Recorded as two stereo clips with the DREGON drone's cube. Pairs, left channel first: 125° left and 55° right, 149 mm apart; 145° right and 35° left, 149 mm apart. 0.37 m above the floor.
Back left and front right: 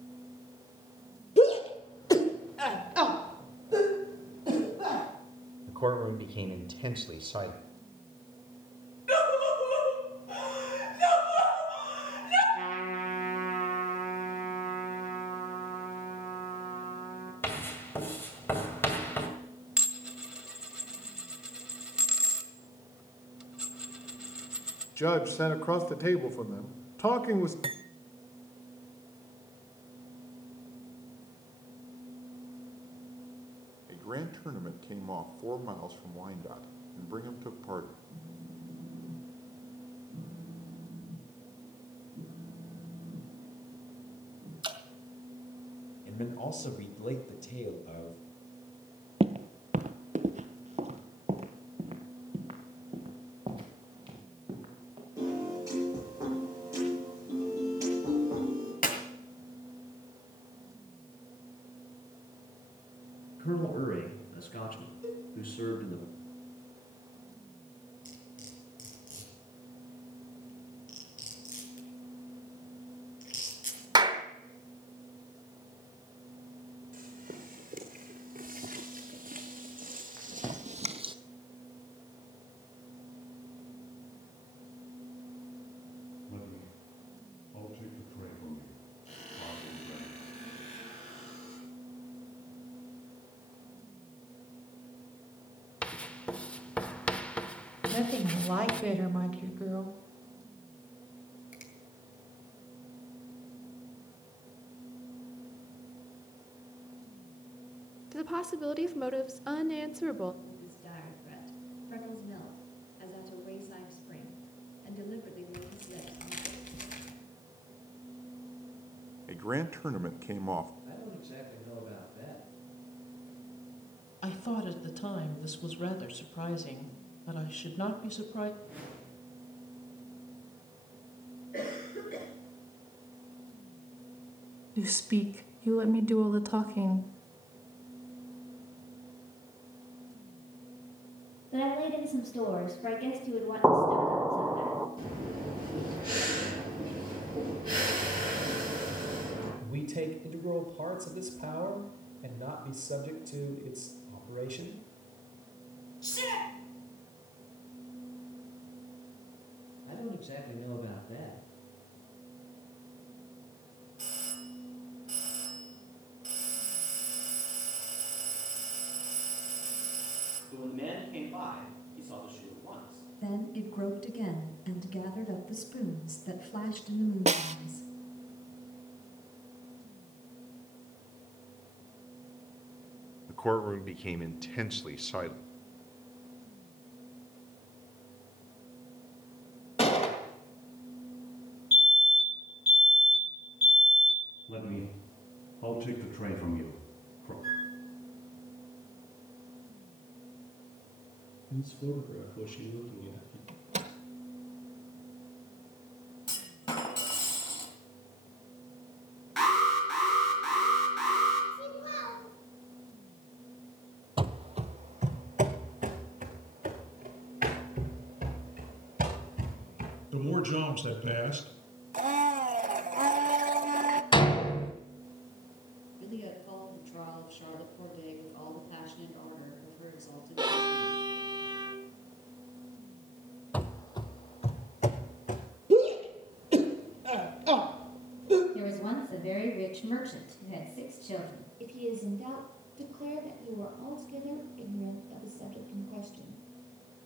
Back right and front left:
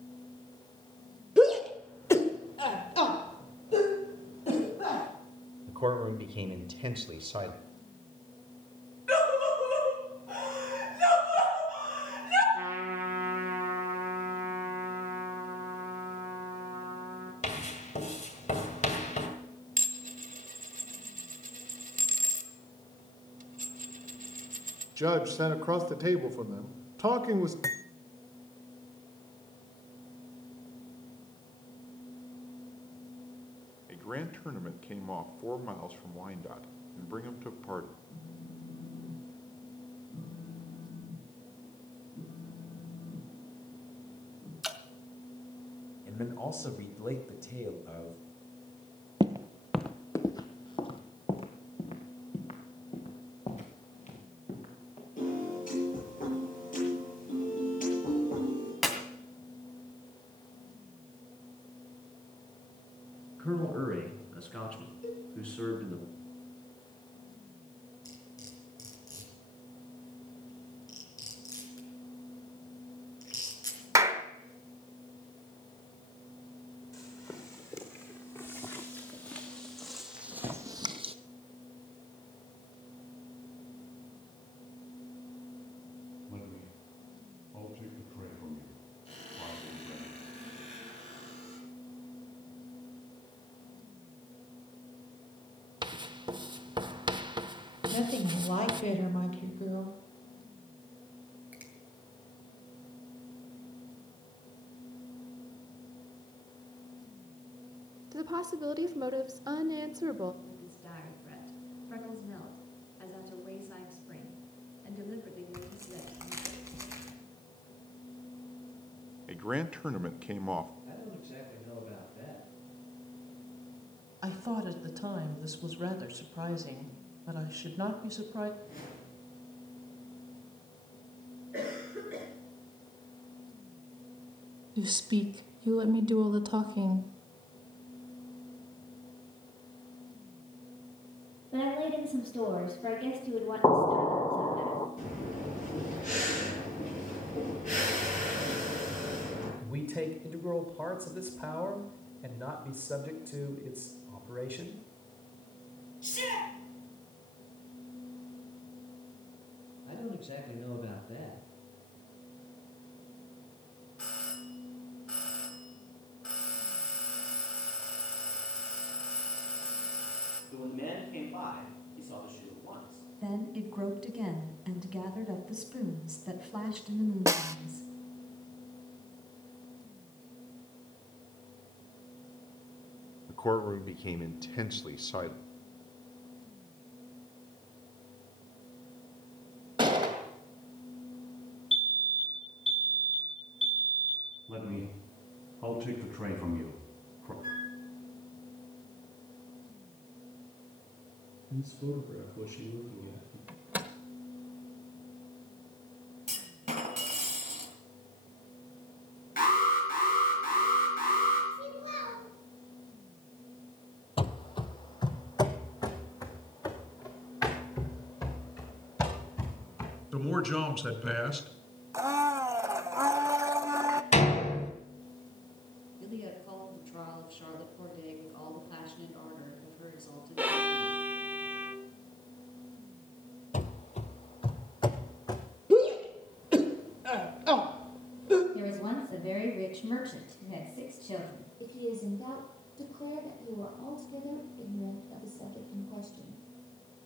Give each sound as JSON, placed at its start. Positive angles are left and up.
{"t": 1.4, "sound": "a shout", "azimuth_deg": 115, "distance_m": 2.0}
{"t": 5.7, "sound": "a man speaking", "azimuth_deg": -10, "distance_m": 1.4}
{"t": 9.1, "sound": "a scream", "azimuth_deg": 135, "distance_m": 6.0}
{"t": 12.5, "sound": "a trumpet", "azimuth_deg": 110, "distance_m": 3.0}
{"t": 17.4, "sound": "writing", "azimuth_deg": -165, "distance_m": 2.5}
{"t": 19.8, "sound": "dishes clattering", "azimuth_deg": 30, "distance_m": 1.4}
{"t": 25.0, "sound": "a man speaking", "azimuth_deg": 75, "distance_m": 1.4}
{"t": 27.6, "sound": "cutlery clinking", "azimuth_deg": -85, "distance_m": 0.5}
{"t": 33.9, "sound": "a man speaking", "azimuth_deg": -75, "distance_m": 1.1}
{"t": 38.1, "sound": "a phone buzzing", "azimuth_deg": -100, "distance_m": 3.5}
{"t": 44.6, "sound": "dripping", "azimuth_deg": -55, "distance_m": 1.2}
{"t": 46.0, "sound": "a man speaking", "azimuth_deg": 145, "distance_m": 1.9}
{"t": 49.2, "sound": "footsteps", "azimuth_deg": -20, "distance_m": 0.6}
{"t": 55.2, "sound": "a piano", "azimuth_deg": -125, "distance_m": 9.5}
{"t": 58.8, "sound": "a clap", "azimuth_deg": 125, "distance_m": 2.0}
{"t": 63.4, "sound": "a man speaking", "azimuth_deg": 130, "distance_m": 5.5}
{"t": 65.0, "sound": "a cowbell", "azimuth_deg": -125, "distance_m": 4.5}
{"t": 68.0, "sound": "cutlery clinking", "azimuth_deg": 150, "distance_m": 4.0}
{"t": 74.0, "sound": "a clap", "azimuth_deg": -20, "distance_m": 1.2}
{"t": 76.9, "sound": "footsteps", "azimuth_deg": -80, "distance_m": 3.0}
{"t": 80.2, "sound": "a crack", "azimuth_deg": -160, "distance_m": 4.0}
{"t": 86.3, "sound": "a man speaking", "azimuth_deg": 150, "distance_m": 3.5}
{"t": 89.0, "sound": "a squeak", "azimuth_deg": 165, "distance_m": 6.0}
{"t": 95.8, "sound": "writing", "azimuth_deg": 50, "distance_m": 0.7}
{"t": 97.9, "sound": "a woman speaking", "azimuth_deg": -135, "distance_m": 2.0}
{"t": 101.5, "sound": "a finger snap", "azimuth_deg": 110, "distance_m": 2.5}
{"t": 108.1, "sound": "a woman speaking", "azimuth_deg": 30, "distance_m": 0.9}
{"t": 110.4, "sound": "a woman speaking", "azimuth_deg": 140, "distance_m": 5.5}
{"t": 115.5, "sound": "tearing paper", "azimuth_deg": 105, "distance_m": 2.0}
{"t": 119.3, "sound": "a man speaking", "azimuth_deg": -35, "distance_m": 0.8}
{"t": 120.8, "sound": "a man speaking", "azimuth_deg": -120, "distance_m": 8.0}
{"t": 124.2, "sound": "a woman speaking", "azimuth_deg": 100, "distance_m": 2.5}
{"t": 128.6, "sound": "a whoosh", "azimuth_deg": -135, "distance_m": 6.0}
{"t": 131.5, "sound": "a cough", "azimuth_deg": 110, "distance_m": 5.0}
{"t": 134.8, "sound": "a woman speaking", "azimuth_deg": 10, "distance_m": 1.1}
{"t": 141.5, "sound": "a woman speaking", "azimuth_deg": 155, "distance_m": 6.0}
{"t": 143.6, "sound": "an explosion", "azimuth_deg": -130, "distance_m": 1.4}
{"t": 145.0, "sound": "breathing", "azimuth_deg": -115, "distance_m": 10.0}
{"t": 149.6, "sound": "a man speaking", "azimuth_deg": -65, "distance_m": 2.5}
{"t": 156.0, "sound": "a shout", "azimuth_deg": -170, "distance_m": 5.5}
{"t": 159.9, "sound": "a man speaking", "azimuth_deg": 160, "distance_m": 5.5}
{"t": 164.0, "sound": "a doorbell", "azimuth_deg": -65, "distance_m": 3.0}
{"t": 170.5, "sound": "a man speaking", "azimuth_deg": -135, "distance_m": 8.5}
{"t": 173.2, "sound": "a woman speaking", "azimuth_deg": 120, "distance_m": 4.0}
{"t": 177.3, "sound": "a snare drum", "azimuth_deg": -30, "distance_m": 0.7}
{"t": 183.3, "sound": "a man speaking", "azimuth_deg": -150, "distance_m": 0.8}
{"t": 189.8, "sound": "a gunshot", "azimuth_deg": 85, "distance_m": 2.5}
{"t": 191.7, "sound": "a fire alarm", "azimuth_deg": -100, "distance_m": 6.0}
{"t": 194.5, "sound": "a man speaking", "azimuth_deg": 125, "distance_m": 4.0}
{"t": 197.4, "sound": "a flute", "azimuth_deg": -120, "distance_m": 4.0}
{"t": 201.5, "sound": "a man speaking", "azimuth_deg": 135, "distance_m": 7.5}
{"t": 203.5, "sound": "a microwave", "azimuth_deg": -40, "distance_m": 1.0}
{"t": 206.3, "sound": "a clunk", "azimuth_deg": 70, "distance_m": 3.0}
{"t": 209.4, "sound": "an alarm", "azimuth_deg": -145, "distance_m": 5.0}
{"t": 211.5, "sound": "a child speaking", "azimuth_deg": 80, "distance_m": 4.5}
{"t": 214.2, "sound": "running footsteps", "azimuth_deg": -105, "distance_m": 0.6}
{"t": 220.1, "sound": "a man speaking", "azimuth_deg": -60, "distance_m": 2.5}
{"t": 221.9, "sound": "a blender", "azimuth_deg": -35, "distance_m": 0.6}
{"t": 224.1, "sound": "a door slam", "azimuth_deg": 180, "distance_m": 2.0}
{"t": 226.0, "sound": "a woman speaking", "azimuth_deg": 160, "distance_m": 4.0}
{"t": 230.4, "sound": "a violin", "azimuth_deg": -35, "distance_m": 0.8}
{"t": 233.5, "sound": "running footsteps", "azimuth_deg": -155, "distance_m": 0.7}
{"t": 235.7, "sound": "a shout", "azimuth_deg": -45, "distance_m": 1.3}
{"t": 238.5, "sound": "a woman speaking", "azimuth_deg": 160, "distance_m": 2.5}
{"t": 241.6, "sound": "a woman speaking", "azimuth_deg": -85, "distance_m": 9.5}